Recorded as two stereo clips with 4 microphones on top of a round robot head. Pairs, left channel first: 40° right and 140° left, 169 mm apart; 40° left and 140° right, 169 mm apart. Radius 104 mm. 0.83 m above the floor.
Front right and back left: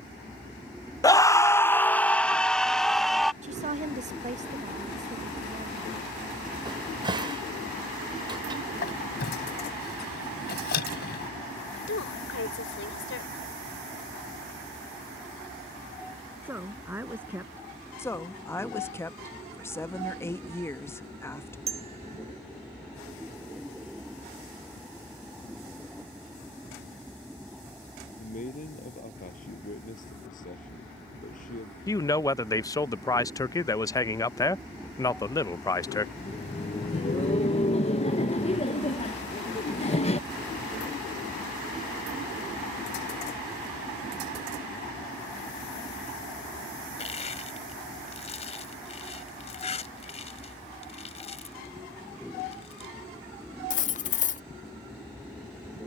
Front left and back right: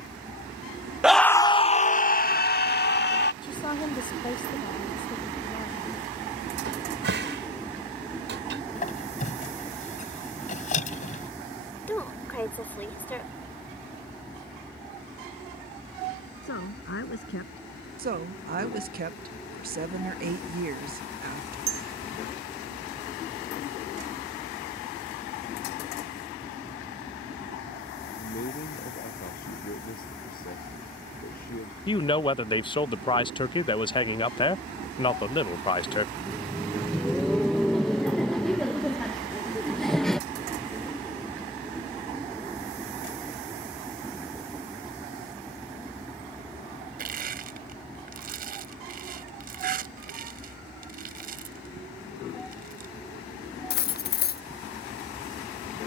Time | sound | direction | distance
1.0 | a scream | 65° right | ?
3.4 | a woman speaking | 100° left | ?
6.7 | a cupboard door | 160° right | ?
8.8 | a squeak | 5° right | ?
11.9 | a woman speaking | 40° right | ?
16.4 | a woman speaking | 60° left | ?
18.0 | a woman speaking | 115° right | ?
21.7 | a bell | 170° right | ?
28.2 | a man speaking | 5° left | ?
31.9 | a man speaking | 10° left | ?
36.2 | laughter | 45° right | ?
47.0 | crushing | 100° right | ?
53.7 | cutlery clinking | 5° left | ?